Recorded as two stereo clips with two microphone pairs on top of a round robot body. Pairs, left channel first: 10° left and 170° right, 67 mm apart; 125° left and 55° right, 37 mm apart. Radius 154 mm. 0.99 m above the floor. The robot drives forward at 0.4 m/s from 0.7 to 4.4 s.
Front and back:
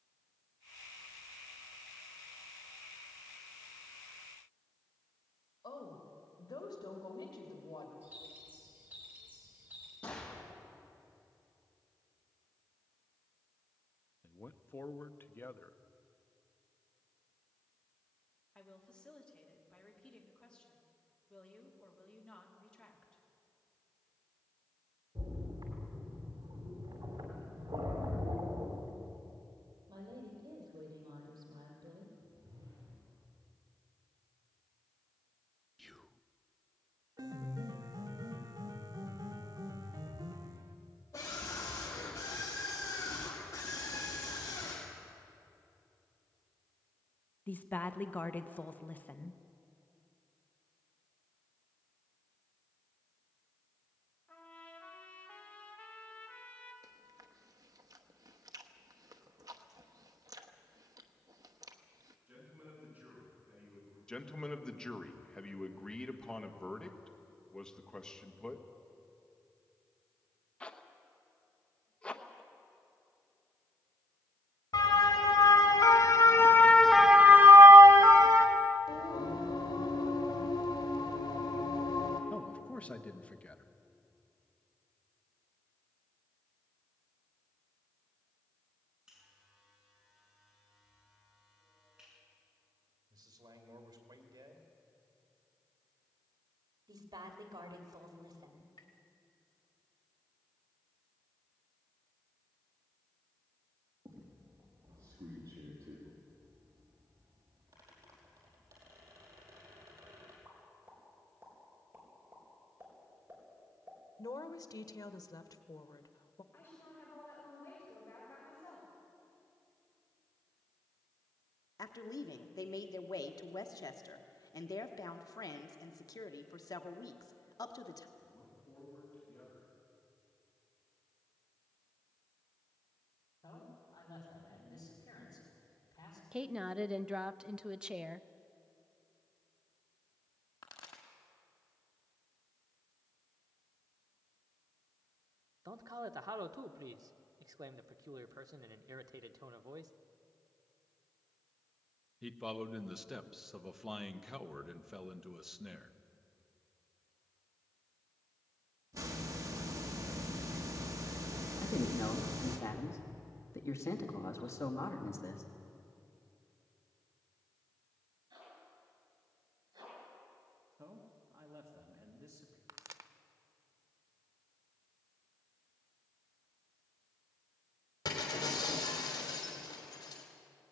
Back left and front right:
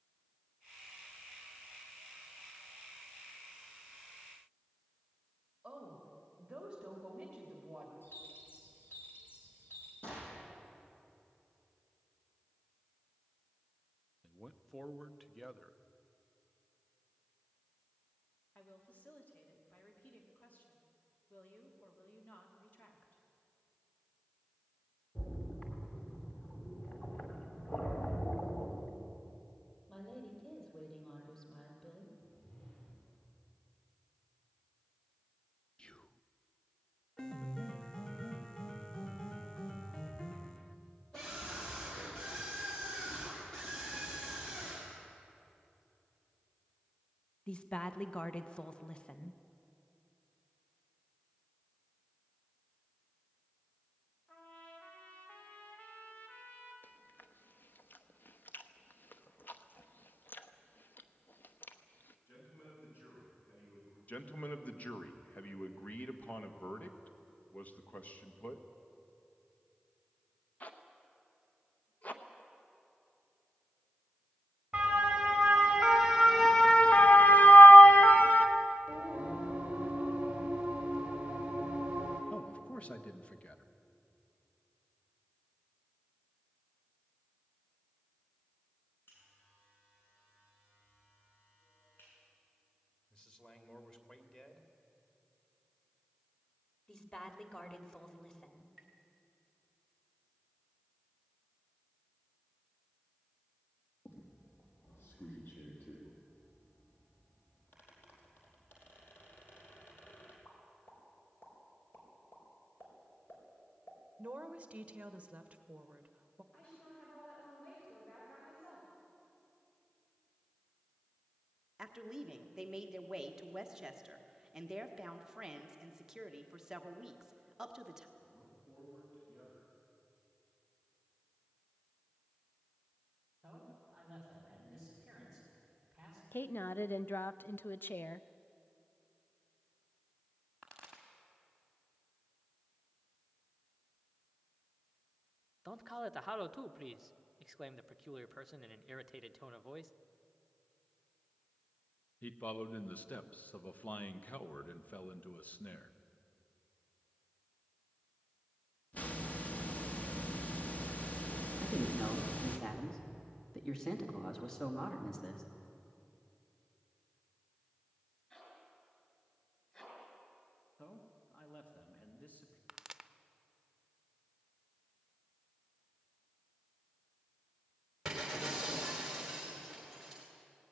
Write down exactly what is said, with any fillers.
and went forward together. You. These badly guarded souls listen. Gentlemen of the jury, have you agreed? Gentlemen of the jury, have you agreed upon a verdict? Was the question put? Oh, of course I didn't forget her. Missus Langmore was quite gay. These badly guarded souls listen. Squeaky chair, too. Nora was detailed as left forward. I should not have all that little weight to go about by myself. After leaving, they made their way to Westchester and there found friends and security for several weeks, up to the time. And went forward together. Oh, I left that at disappearance. Past Kate nodded and dropped into a chair. Don't call it a hollow too, please, exclaimed the peculiar person in an irritated tone of voice. He followed in the steps of a flying coward and fell into a snare. I didn't know, Miss Adams, that your Santa Claus was so modern as this. So, I left them and disappeared.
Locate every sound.
5.6 s a woman speaking: 15° left, 2.5 m
8.0 s a bird: 125° left, 4.5 m
10.0 s a gunshot: 80° left, 6.5 m
14.2 s a man speaking: 60° left, 1.0 m
18.6 s a woman speaking: 85° left, 3 m
25.1 s a splash: 175° left, 3 m
29.9 s a woman speaking: 160° right, 5.5 m
32.2 s a whoosh: 170° left, 5.5 m
35.8 s whispering: 100° left, 0.6 m
37.2 s a piano: 175° right, 1.4 m
41.1 s a scream: 50° left, 2.5 m
47.5 s a woman speaking: 75° left, 0.8 m
54.3 s a trumpet: 80° left, 2.5 m
56.8 s chewing: 155° left, 1.0 m
62.3 s a man speaking: 130° left, 10 m
64.1 s a man speaking: 90° left, 1.6 m
70.6 s a zipper: 85° left, 1.1 m
74.7 s a siren: 15° left, 3 m; by 78.5 s 160° left, 2.5 m
78.9 s singing: 10° left, 1.8 m
82.3 s a man speaking: 80° left, 1.2 m
89.1 s a buzzer: 110° left, 7.5 m
93.1 s a man speaking: 175° right, 2.5 m
96.9 s a woman speaking: 170° right, 2.5 m
98.8 s tapping: 25° left, 0.8 m
104.0 s a squeak: 155° left, 4.5 m
110.5 s a pop: 130° left, 5 m
114.2 s a woman speaking: 5° left, 1.4 m
116.5 s a woman speaking: 65° left, 5.5 m
121.8 s a woman speaking: 25° left, 1.3 m
128.2 s a man speaking: 75° left, 8.5 m
133.4 s a man speaking: 40° left, 4.5 m
136.3 s a woman speaking: 110° left, 0.6 m
140.6 s a pop: 30° left, 1.1 m
145.7 s a man speaking: 150° right, 0.7 m
152.2 s a man speaking: 105° left, 1.1 m
158.9 s a hiss: 160° left, 2.0 m
161.6 s a man speaking: 50° left, 2 m
168.3 s a zipper: 170° right, 8.5 m
170.8 s a man speaking: 155° left, 1.8 m
172.7 s a pop: 140° right, 0.8 m
178.1 s breaking glass: 25° left, 3 m